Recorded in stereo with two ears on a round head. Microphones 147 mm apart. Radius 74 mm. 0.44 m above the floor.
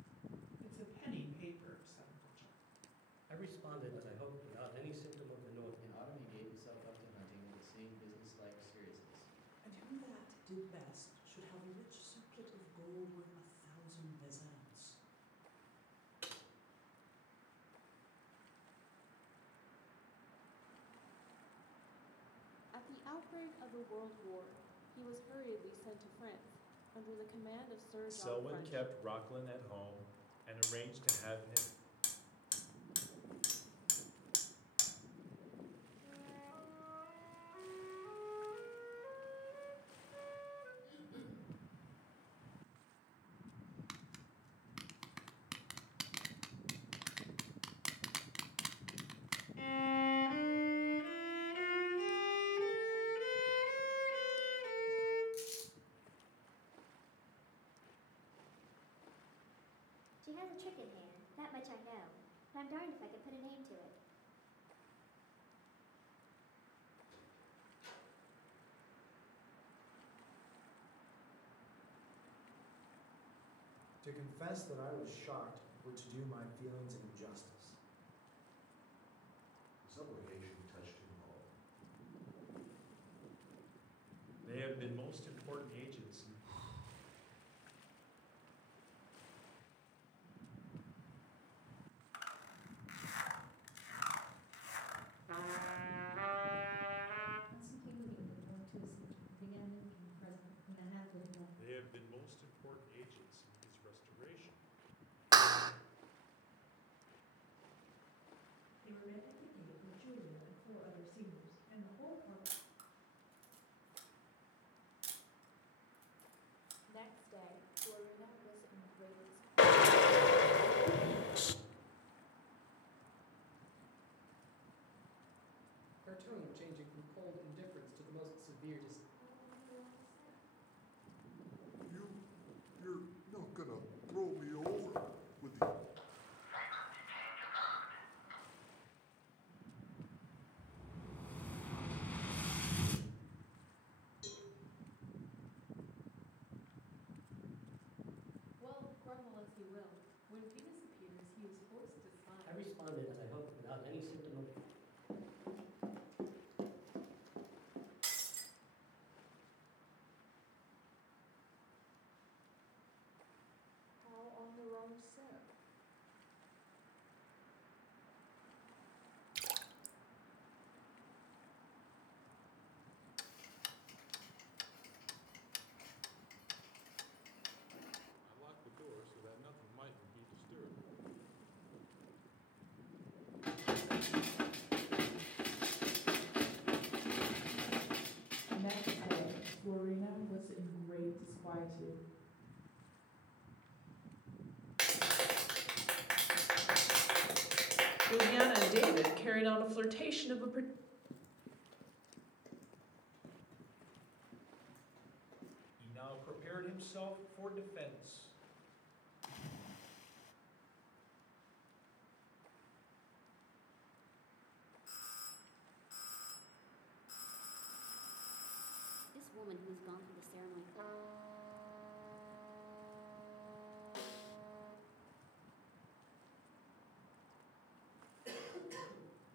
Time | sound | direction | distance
0.6 | a woman speaking | 45° left (ahead or behind) | 2.5 m
3.3 | a man speaking | 60° right (ahead or behind) | 1.8 m
5.8 | a man speaking | 45° left (ahead or behind) | 2.5 m
9.6 | a woman speaking | 15° left (ahead or behind) | 2.0 m
16.2 | typing on a keyboard | 15° right (ahead or behind) | 1.8 m
22.7 | a woman speaking | 20° left (ahead or behind) | 0.8 m
28.1 | a man speaking | 5° left (ahead or behind) | 1.4 m
30.6 | hammering | 30° left (ahead or behind) | 1.4 m
36.0 | a flute | centre (ahead or behind) | 1.5 m
40.8 | throat clearing | 50° left (ahead or behind) | 3 m
43.9 | tapping | 5° right (ahead or behind) | 0.6 m
49.6 | a violin | 50° left (ahead or behind) | 1.1 m
55.3 | crumpling | 70° left (ahead or behind) | 3.5 m
60.2 | a woman speaking | 20° right (ahead or behind) | 1.2 m
67.1 | a sliding door | 60° left (ahead or behind) | 5 m
74.0 | a man speaking | 25° right (ahead or behind) | 2.5 m
79.8 | a man speaking | 10° left (ahead or behind) | 3.5 m
84.5 | a man speaking | 5° right (ahead or behind) | 2.0 m
86.4 | breathing | 70° right (ahead or behind) | 0.8 m
92.1 | a zipper | 70° left (ahead or behind) | 0.9 m
95.3 | a trumpet | 45° right (ahead or behind) | 1.1 m
97.5 | a woman speaking | 45° left (ahead or behind) | 4.5 m
101.6 | a man speaking | 45° left (ahead or behind) | 1.3 m
105.3 | a clap | 25° right (ahead or behind) | 0.6 m
108.8 | a woman speaking | 65° left (ahead or behind) | 4 m
112.5 | a camera shutter | 35° right (ahead or behind) | 1.8 m
116.9 | a woman speaking | 25° left (ahead or behind) | 1.7 m
119.6 | a drill | 80° left | 0.6 m
126.1 | a man speaking | 50° right (ahead or behind) | 1.7 m
129.1 | a woman speaking | 45° left (ahead or behind) | 3.5 m
131.9 | a man speaking | 15° left (ahead or behind) | 1.1 m
134.7 | knocking | 20° left (ahead or behind) | 0.6 m
136.0 | a man speaking | 55° left (ahead or behind) | 5 m
140.6 | an explosion | 10° left (ahead or behind) | 0.9 m
144.2 | a cowbell | 65° left (ahead or behind) | 3 m
148.6 | a woman speaking | 5° left (ahead or behind) | 2.5 m
152.5 | a man speaking | 30° right (ahead or behind) | 3 m
154.6 | running footsteps | 10° left (ahead or behind) | 2.5 m
158.0 | breaking glass | 35° right (ahead or behind) | 2 m
164.0 | a woman speaking | 30° right (ahead or behind) | 1.9 m
169.3 | a splash | 60° right (ahead or behind) | 0.5 m
173.2 | ticking | 60° left (ahead or behind) | 0.6 m
178.2 | a man speaking | 30° right (ahead or behind) | 0.9 m
183.4 | dishes clattering | 10° left (ahead or behind) | 0.7 m
188.6 | a woman speaking | 30° left (ahead or behind) | 2.5 m
194.8 | a clap | 5° right (ahead or behind) | 1.5 m
198.1 | a woman speaking | 5° right (ahead or behind) | 1.7 m
200.8 | running footsteps | 60° left (ahead or behind) | 1.0 m
205.8 | a man speaking | 10° left (ahead or behind) | 2.0 m
209.2 | a splash | 45° left (ahead or behind) | 0.5 m
214.9 | a doorbell | 50° left (ahead or behind) | 4 m
219.1 | a woman speaking | 30° right (ahead or behind) | 0.8 m
220.7 | a trumpet | 25° right (ahead or behind) | 0.8 m
223.9 | a snare drum | 75° left (ahead or behind) | 0.5 m
228.2 | a cough | 15° right (ahead or behind) | 3.5 m